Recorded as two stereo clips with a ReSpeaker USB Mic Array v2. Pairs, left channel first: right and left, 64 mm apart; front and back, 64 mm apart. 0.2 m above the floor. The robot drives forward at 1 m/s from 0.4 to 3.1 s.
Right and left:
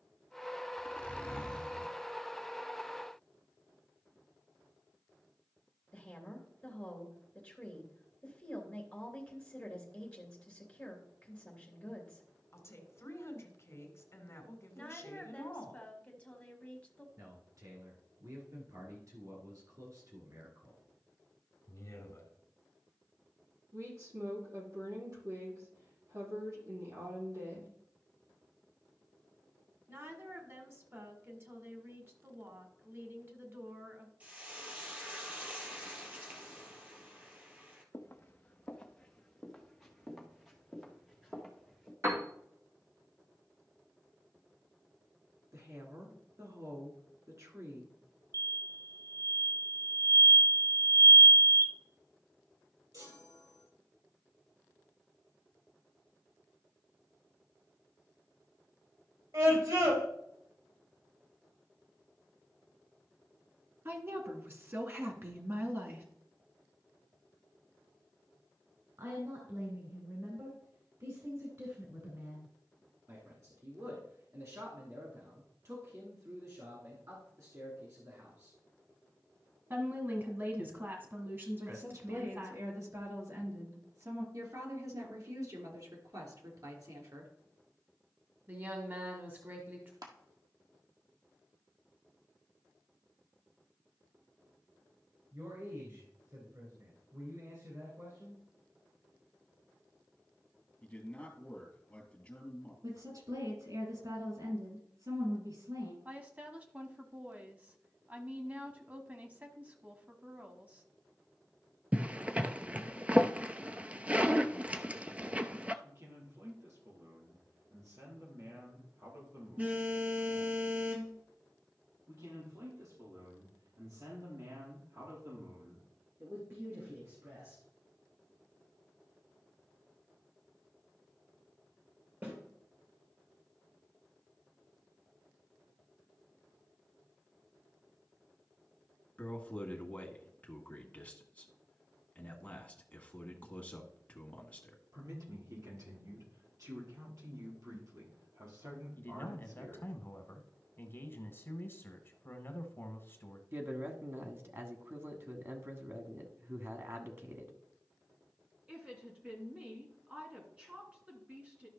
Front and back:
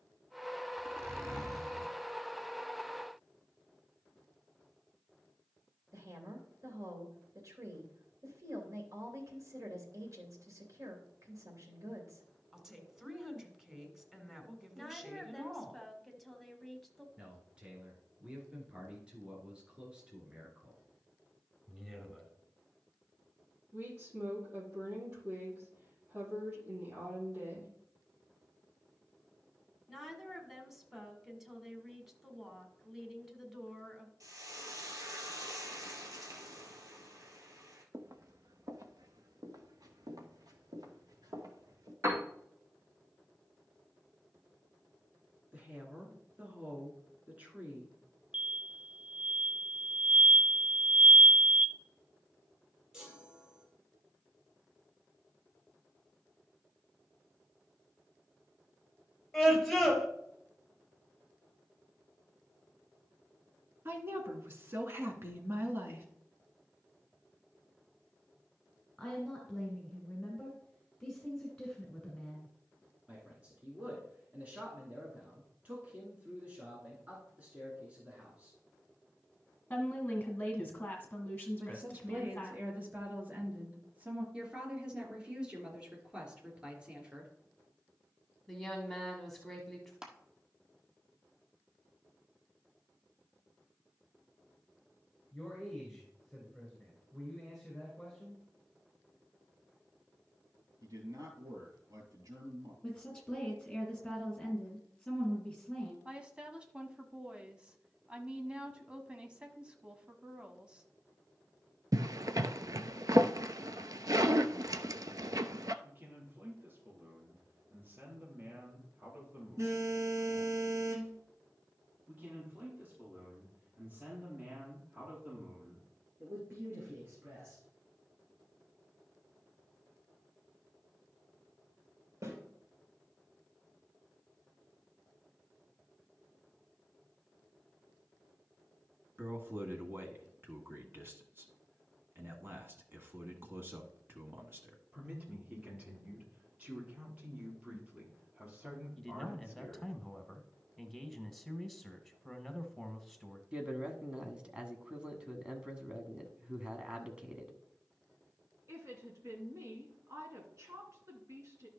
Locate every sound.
0.8 s a zipper: 135° right, 0.8 m; by 1.9 s 165° right, 1.8 m
5.9 s a woman speaking: 165° right, 3 m
12.5 s a woman speaking: 100° right, 1.8 m
14.8 s a woman speaking: 80° right, 1.0 m
17.2 s a man speaking: 110° left, 2.5 m
21.7 s a man speaking: 95° right, 1.7 m
23.7 s a woman speaking: 120° left, 5.5 m
29.9 s a woman speaking: 95° left, 1.9 m
34.2 s frying: 155° left, 1.9 m
37.9 s footsteps: 140° right, 1.1 m; by 41.9 s 170° left, 5 m
42.0 s a piano: 135° left, 2.5 m
45.5 s a woman speaking: 120° left, 3 m
48.3 s an explosion: 105° left, 0.8 m
52.9 s a chime: 100° left, 5 m
59.3 s a scream: 85° left, 3.5 m
63.9 s a woman speaking: 135° left, 2 m
69.0 s a woman speaking: 80° left, 2 m
73.1 s a man speaking: 115° left, 3 m
79.7 s a woman speaking: 65° left, 1.8 m
81.6 s a woman speaking: 120° left, 3.5 m
84.3 s a woman speaking: 105° left, 3.5 m
88.5 s a woman speaking: 80° left, 1.3 m
90.0 s crushing: 105° left, 1.6 m
95.3 s a man speaking: 85° left, 3 m
100.8 s a man speaking: 165° right, 3 m
102.8 s a woman speaking: 80° left, 5 m
106.0 s a woman speaking: 125° left, 1.3 m
111.9 s a zipper: 160° left, 0.5 m
115.8 s a man speaking: 125° left, 4.5 m
119.6 s a phone buzzing: 155° left, 1.7 m
122.1 s a man speaking: 120° left, 5.5 m
126.2 s a man speaking: 130° left, 3.5 m
132.2 s a snare drum: 150° left, 5 m
139.2 s a man speaking: 150° right, 1.7 m
144.9 s a man speaking: 115° left, 4.5 m
149.0 s a man speaking: 80° right, 1.2 m
153.5 s a man speaking: 115° left, 1.3 m
158.7 s a woman speaking: 155° left, 2.5 m